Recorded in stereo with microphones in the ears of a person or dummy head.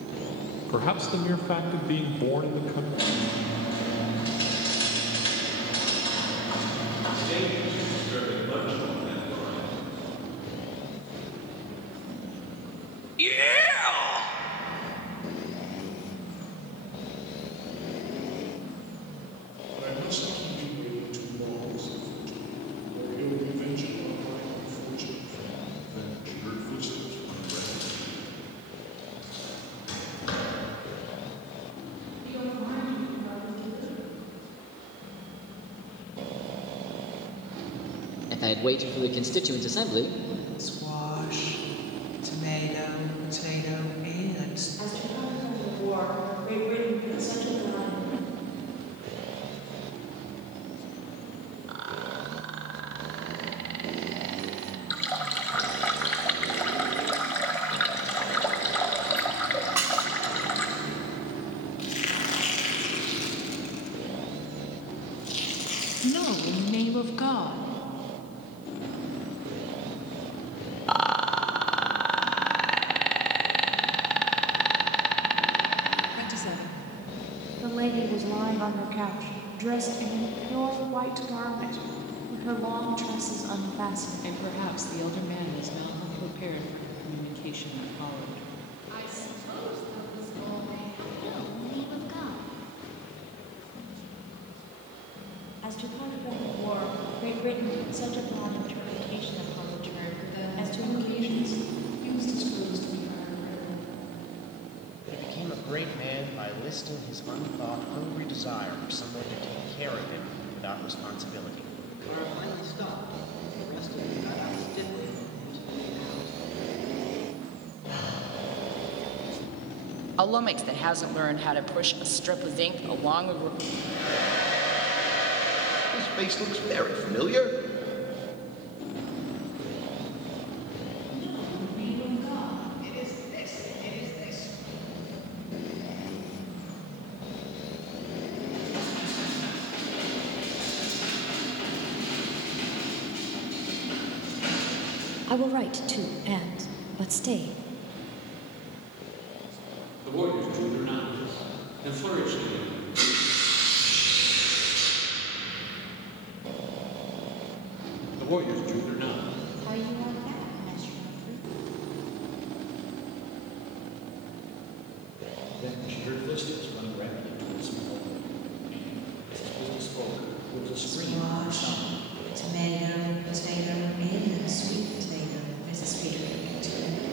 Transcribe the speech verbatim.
Perhaps the mere fact of being born in the country. Stage is very much on that line. Yeah! But I must keep you waiting too long, Sylphid, or you'll be ventured on my unfortunate friend. Then you heard footsteps from the ground. If I had waited for the Constituent Assembly... Squash, tomato, potato, ants. As Japan entered the war, Great Britain put essential demand. No, in the name of God. The lady was lying on her couch, dressed in a pure white garment, with her long tresses unfastened. And perhaps the elder man was now unprepared for the communication that followed. I suppose that was all they had in the name of God. As to prevent the war, Great Britain set upon interpretation upon the term as to occasions used disclosed to be He became a great man by listing his unthought, hungry desire for someone to take care of him without responsibility. Car finally stopped. The rest of them got out stiffly into the house. A lummox that hasn't learned how to push a strip of zinc along a rope. His face looks very familiar. I will write too, and, but stay. The warriors drew their knives and flourished again. The warriors drew their knives. How you want that, Master Humphrey? Then she heard footsteps running rapidly towards the wall, and as his business spoke, there was a scream and sound. Tomato, potato, and sweet potato. Missus Peter.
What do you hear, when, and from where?
0.7 s a man speaking: 40° left (ahead or behind), 0.6 m
2.9 s a squeak: 20° left (ahead or behind), 1.7 m
7.0 s a man speaking: 5° left (ahead or behind), 4.5 m
13.2 s a shout: 10° left (ahead or behind), 0.6 m
19.8 s a man speaking: 60° right (ahead or behind), 4 m
25.9 s a man speaking: 85° left, 3 m
27.3 s a drawer: 75° left (ahead or behind), 4.5 m
32.2 s a woman speaking: 40° right (ahead or behind), 4.5 m
38.3 s a man speaking: 25° left (ahead or behind), 0.8 m
40.6 s a woman speaking: 50° left (ahead or behind), 1.5 m
44.8 s a woman speaking: 40° left (ahead or behind), 4 m
48.1 s a whoosh: 5° right (ahead or behind), 1.0 m
51.7 s a rattle: 65° right (ahead or behind), 1.0 m
54.9 s a running tap: 15° left (ahead or behind), 0.9 m
59.8 s dishes clattering: 15° right (ahead or behind), 0.9 m
61.8 s tearing paper: 35° left (ahead or behind), 0.8 m
66.0 s a woman speaking: 65° left (ahead or behind), 0.7 m
70.9 s a rattle: 5° left (ahead or behind), 0.6 m
76.2 s a woman speaking: 70° left (ahead or behind), 0.7 m
77.6 s a woman speaking: 20° right (ahead or behind), 1.3 m
84.2 s a woman speaking: 45° left (ahead or behind), 1.1 m
88.9 s a woman speaking: 65° right (ahead or behind), 3.5 m
91.2 s a woman speaking: 65° left (ahead or behind), 1.3 m
95.6 s a woman speaking: 35° left (ahead or behind), 1.8 m
100.2 s a woman speaking: 60° left (ahead or behind), 3 m
105.1 s a man speaking: 20° left (ahead or behind), 0.9 m
111.8 s a man speaking: 70° left (ahead or behind), 1.9 m
117.9 s breathing: 40° left (ahead or behind), 1.1 m
120.2 s a woman speaking: 70° right (ahead or behind), 0.6 m
123.6 s a hair dryer: 75° left (ahead or behind), 5 m
125.9 s a man speaking: 5° left (ahead or behind), 1.2 m
131.1 s a woman speaking: 40° left (ahead or behind), 3.5 m
132.8 s a man speaking: 55° left (ahead or behind), 4 m
138.5 s dishes clattering: 45° left (ahead or behind), 3.5 m
145.3 s a woman speaking: 35° right (ahead or behind), 0.7 m
150.1 s a man speaking: 50° right (ahead or behind), 4 m
152.9 s tearing paper: 30° right (ahead or behind), 5.5 m
158.2 s a man speaking: 45° left (ahead or behind), 1.4 m
159.6 s a woman speaking: 35° right (ahead or behind), 1.4 m
165.6 s a man speaking: 35° left (ahead or behind), 2.0 m
170.9 s a woman speaking: 60° right (ahead or behind), 1.8 m